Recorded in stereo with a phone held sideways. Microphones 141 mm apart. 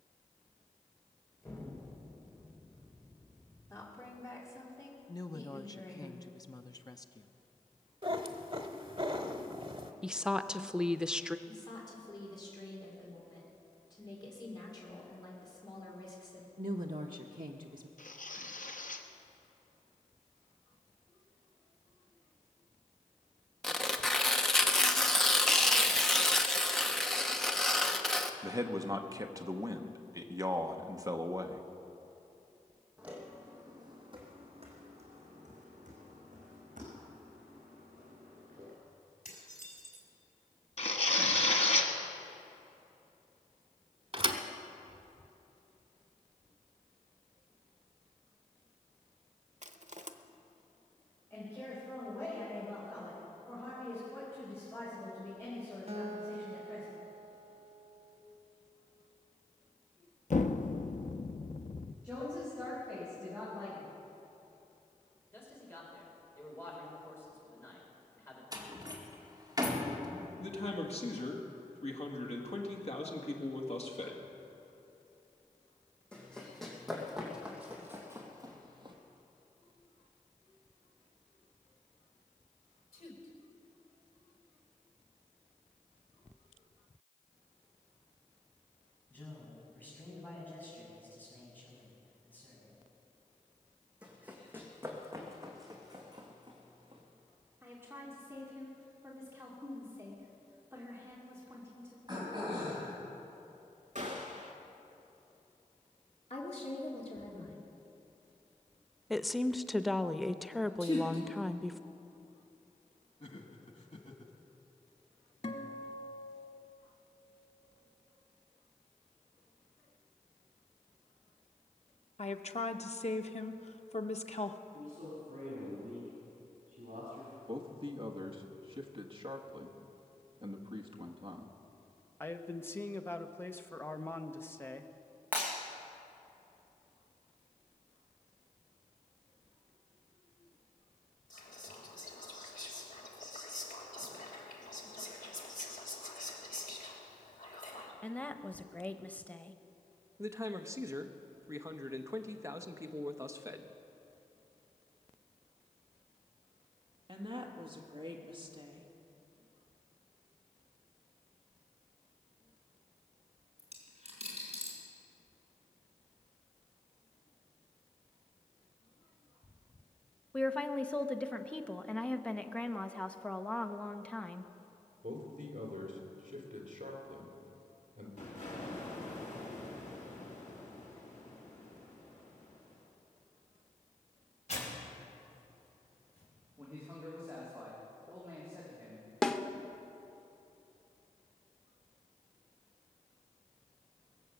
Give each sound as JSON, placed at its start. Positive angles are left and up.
{"t": 1.4, "sound": "an explosion", "side_deg": 20, "distance_m": 4.0}
{"t": 3.7, "sound": "a woman speaking", "side_deg": 20, "distance_m": 3.0}
{"t": 5.1, "sound": "a woman speaking", "side_deg": 25, "distance_m": 0.6}
{"t": 8.0, "sound": "a cat meowing", "side_deg": -40, "distance_m": 1.0}
{"t": 10.0, "sound": "a woman speaking", "side_deg": -5, "distance_m": 0.5}
{"t": 11.5, "sound": "a woman speaking", "side_deg": 30, "distance_m": 2.5}
{"t": 16.6, "sound": "a woman speaking", "side_deg": -75, "distance_m": 0.7}
{"t": 18.0, "sound": "tearing paper", "side_deg": 70, "distance_m": 1.1}
{"t": 23.6, "sound": "tearing paper", "side_deg": 5, "distance_m": 0.9}
{"t": 28.4, "sound": "a man speaking", "side_deg": -25, "distance_m": 0.9}
{"t": 33.0, "sound": "footsteps", "side_deg": -10, "distance_m": 2.5}
{"t": 39.2, "sound": "dishes clattering", "side_deg": 80, "distance_m": 4.5}
{"t": 40.8, "sound": "tearing paper", "side_deg": 50, "distance_m": 1.4}
{"t": 44.1, "sound": "a thud", "side_deg": -45, "distance_m": 1.1}
{"t": 49.6, "sound": "crushing", "side_deg": -55, "distance_m": 0.8}
{"t": 51.3, "sound": "a woman speaking", "side_deg": 20, "distance_m": 4.5}
{"t": 55.9, "sound": "a guitar", "side_deg": -50, "distance_m": 1.5}
{"t": 60.3, "sound": "an explosion", "side_deg": 60, "distance_m": 0.5}
{"t": 62.0, "sound": "a woman speaking", "side_deg": -10, "distance_m": 4.5}
{"t": 65.3, "sound": "a man speaking", "side_deg": 15, "distance_m": 4.0}
{"t": 68.5, "sound": "a door slam", "side_deg": -25, "distance_m": 2.0}
{"t": 70.4, "sound": "a man speaking", "side_deg": 50, "distance_m": 2.0}
{"t": 76.1, "sound": "running footsteps", "side_deg": 5, "distance_m": 3.5}
{"t": 82.9, "sound": "a woman speaking", "side_deg": 80, "distance_m": 4.5}
{"t": 89.1, "sound": "a man speaking", "side_deg": 10, "distance_m": 7.0}
{"t": 94.0, "sound": "running footsteps", "side_deg": -10, "distance_m": 2.5}
{"t": 97.6, "sound": "a woman speaking", "side_deg": -20, "distance_m": 2.0}
{"t": 102.1, "sound": "throat clearing", "side_deg": -30, "distance_m": 5.5}
{"t": 104.0, "sound": "a gunshot", "side_deg": -60, "distance_m": 1.6}
{"t": 106.3, "sound": "a woman speaking", "side_deg": 50, "distance_m": 2.0}
{"t": 109.1, "sound": "a woman speaking", "side_deg": 0, "distance_m": 0.5}
{"t": 110.8, "sound": "a woman speaking", "side_deg": 45, "distance_m": 2.0}
{"t": 113.2, "sound": "laughter", "side_deg": 55, "distance_m": 1.6}
{"t": 115.4, "sound": "a guitar", "side_deg": 50, "distance_m": 1.2}
{"t": 122.2, "sound": "a woman speaking", "side_deg": 50, "distance_m": 0.7}
{"t": 124.7, "sound": "a man speaking", "side_deg": -75, "distance_m": 3.0}
{"t": 127.5, "sound": "a man speaking", "side_deg": -40, "distance_m": 1.4}
{"t": 132.2, "sound": "a man speaking", "side_deg": 15, "distance_m": 0.7}
{"t": 135.3, "sound": "breaking glass", "side_deg": -10, "distance_m": 3.5}
{"t": 141.3, "sound": "whispering", "side_deg": 75, "distance_m": 3.0}
{"t": 148.0, "sound": "a woman speaking", "side_deg": 10, "distance_m": 0.7}
{"t": 150.2, "sound": "a man speaking", "side_deg": -20, "distance_m": 0.9}
{"t": 157.1, "sound": "a woman speaking", "side_deg": -35, "distance_m": 1.7}
{"t": 163.6, "sound": "a dropped coin", "side_deg": -50, "distance_m": 4.0}
{"t": 170.3, "sound": "a woman speaking", "side_deg": 10, "distance_m": 0.7}
{"t": 175.0, "sound": "a man speaking", "side_deg": -70, "distance_m": 2.5}
{"t": 178.2, "sound": "an explosion", "side_deg": 60, "distance_m": 2.5}
{"t": 184.5, "sound": "tearing paper", "side_deg": 55, "distance_m": 4.0}
{"t": 186.6, "sound": "a man speaking", "side_deg": -15, "distance_m": 3.0}
{"t": 189.2, "sound": "a snare drum", "side_deg": 5, "distance_m": 0.8}